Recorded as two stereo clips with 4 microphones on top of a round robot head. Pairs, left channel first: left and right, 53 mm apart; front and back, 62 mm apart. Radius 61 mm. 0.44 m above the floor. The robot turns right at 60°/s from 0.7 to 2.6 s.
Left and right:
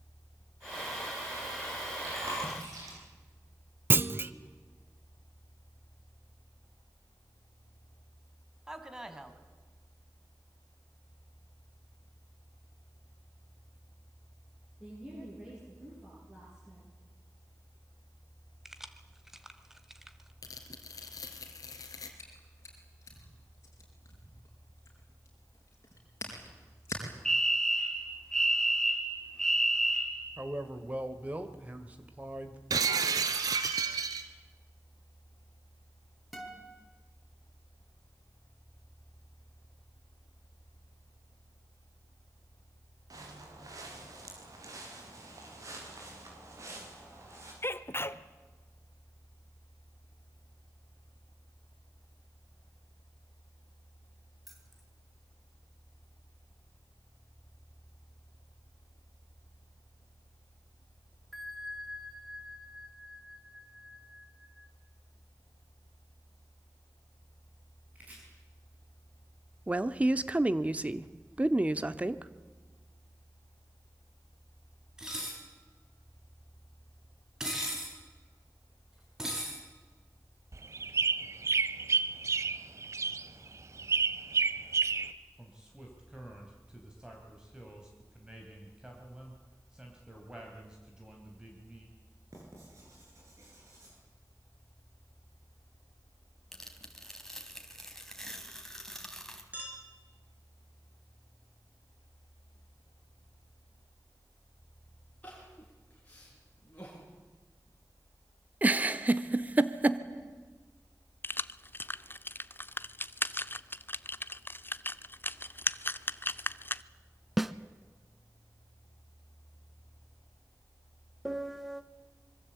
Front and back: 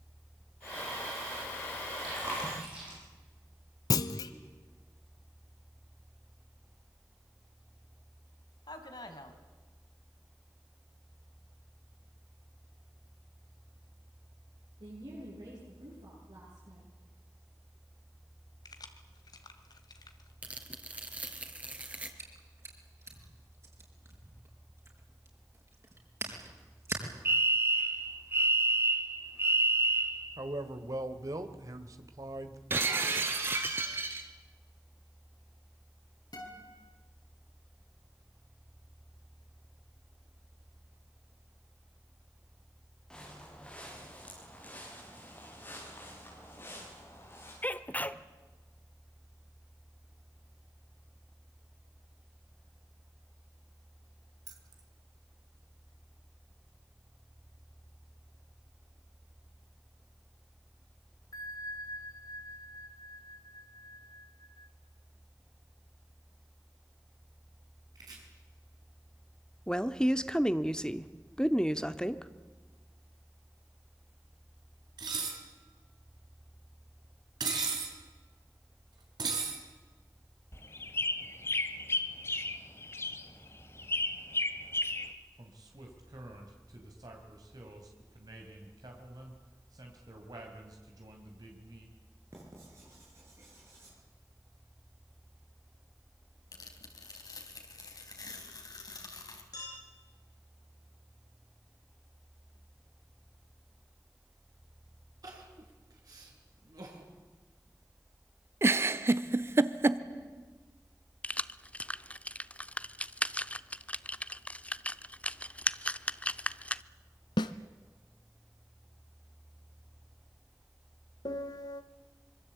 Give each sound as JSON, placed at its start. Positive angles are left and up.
{"t": 2.0, "sound": "chewing", "azimuth_deg": -140, "distance_m": 9.5}
{"t": 3.9, "sound": "a clunk", "azimuth_deg": -40, "distance_m": 0.6}
{"t": 8.7, "sound": "a man speaking", "azimuth_deg": -10, "distance_m": 3.0}
{"t": 14.8, "sound": "a woman speaking", "azimuth_deg": -160, "distance_m": 10.0}
{"t": 18.6, "sound": "keys jangling", "azimuth_deg": -5, "distance_m": 1.7}
{"t": 20.4, "sound": "tearing paper", "azimuth_deg": 110, "distance_m": 2.5}
{"t": 22.2, "sound": "chewing", "azimuth_deg": 135, "distance_m": 5.0}
{"t": 27.2, "sound": "a fire alarm", "azimuth_deg": 165, "distance_m": 2.5}
{"t": 30.4, "sound": "a man speaking", "azimuth_deg": -155, "distance_m": 1.8}
{"t": 32.7, "sound": "breaking glass", "azimuth_deg": -115, "distance_m": 1.5}
{"t": 36.3, "sound": "a guitar", "azimuth_deg": -5, "distance_m": 5.5}
{"t": 43.1, "sound": "footsteps", "azimuth_deg": -80, "distance_m": 5.5}
{"t": 47.6, "sound": "a sneeze", "azimuth_deg": 60, "distance_m": 1.3}
{"t": 54.5, "sound": "keys jangling", "azimuth_deg": 180, "distance_m": 2.5}
{"t": 61.3, "sound": "a bell", "azimuth_deg": 5, "distance_m": 1.7}
{"t": 68.0, "sound": "chopping", "azimuth_deg": -155, "distance_m": 6.0}
{"t": 69.7, "sound": "a woman speaking", "azimuth_deg": -65, "distance_m": 0.9}
{"t": 75.0, "sound": "dishes clattering", "azimuth_deg": -170, "distance_m": 4.0}
{"t": 80.5, "sound": "a bird", "azimuth_deg": -55, "distance_m": 0.9}
{"t": 85.4, "sound": "a man speaking", "azimuth_deg": -165, "distance_m": 3.5}
{"t": 92.3, "sound": "writing", "azimuth_deg": -125, "distance_m": 9.0}
{"t": 96.5, "sound": "tearing paper", "azimuth_deg": 10, "distance_m": 3.5}
{"t": 99.5, "sound": "a clink", "azimuth_deg": -30, "distance_m": 5.5}
{"t": 105.2, "sound": "crying", "azimuth_deg": 160, "distance_m": 5.0}
{"t": 108.6, "sound": "a giggle", "azimuth_deg": -145, "distance_m": 0.8}
{"t": 111.2, "sound": "keys jangling", "azimuth_deg": 60, "distance_m": 0.7}
{"t": 117.4, "sound": "a snare drum", "azimuth_deg": -5, "distance_m": 0.9}
{"t": 121.2, "sound": "a piano", "azimuth_deg": 0, "distance_m": 1.2}